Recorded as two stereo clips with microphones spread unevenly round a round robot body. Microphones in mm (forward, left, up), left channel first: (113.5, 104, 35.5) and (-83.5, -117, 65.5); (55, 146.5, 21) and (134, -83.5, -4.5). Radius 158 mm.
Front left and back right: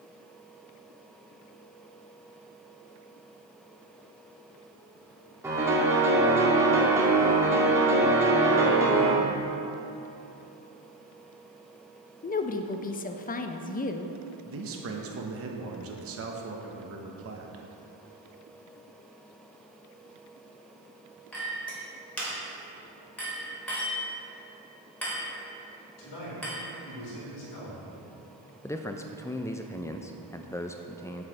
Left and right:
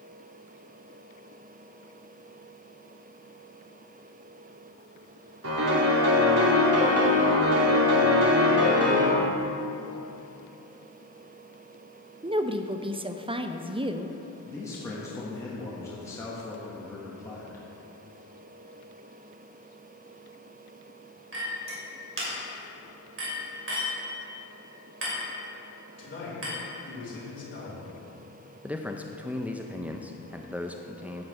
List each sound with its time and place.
5.4 s a piano: 50° right, 2 m
12.2 s a woman speaking: 5° right, 0.6 m
14.4 s a man speaking: 170° right, 1.2 m
21.3 s a clink: 35° right, 3 m
26.0 s a man speaking: 65° left, 4 m
28.6 s a man speaking: 5° right, 0.5 m